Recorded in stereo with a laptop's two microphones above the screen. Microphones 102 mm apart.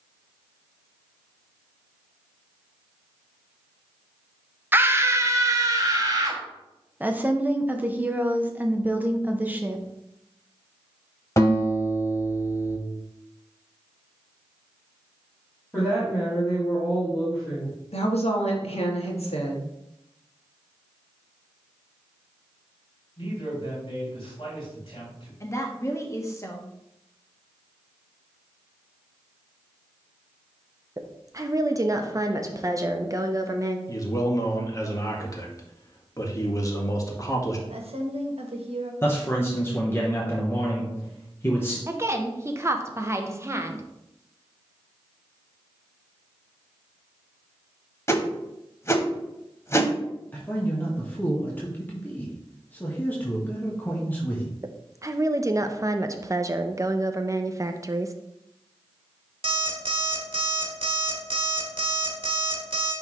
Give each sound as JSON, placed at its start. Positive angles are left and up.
{"t": 4.7, "sound": "a scream", "side_deg": -20, "distance_m": 0.8}
{"t": 7.0, "sound": "a woman speaking", "side_deg": -15, "distance_m": 0.6}
{"t": 11.4, "sound": "a guitar", "side_deg": 30, "distance_m": 2.0}
{"t": 15.7, "sound": "a woman speaking", "side_deg": 20, "distance_m": 1.9}
{"t": 17.9, "sound": "a woman speaking", "side_deg": 80, "distance_m": 1.3}
{"t": 23.2, "sound": "a man speaking", "side_deg": 55, "distance_m": 4.0}
{"t": 25.4, "sound": "a woman speaking", "side_deg": 30, "distance_m": 1.5}
{"t": 31.0, "sound": "a woman speaking", "side_deg": -35, "distance_m": 0.7}
{"t": 33.9, "sound": "a man speaking", "side_deg": 35, "distance_m": 1.7}
{"t": 37.7, "sound": "a woman speaking", "side_deg": -75, "distance_m": 1.2}
{"t": 39.0, "sound": "a man speaking", "side_deg": 20, "distance_m": 0.9}
{"t": 41.9, "sound": "a woman speaking", "side_deg": -25, "distance_m": 0.9}
{"t": 48.1, "sound": "a whoosh", "side_deg": 25, "distance_m": 1.0}
{"t": 50.3, "sound": "a man speaking", "side_deg": 20, "distance_m": 1.3}
{"t": 54.6, "sound": "a woman speaking", "side_deg": -30, "distance_m": 0.7}
{"t": 59.4, "sound": "an alarm clock", "side_deg": -55, "distance_m": 1.7}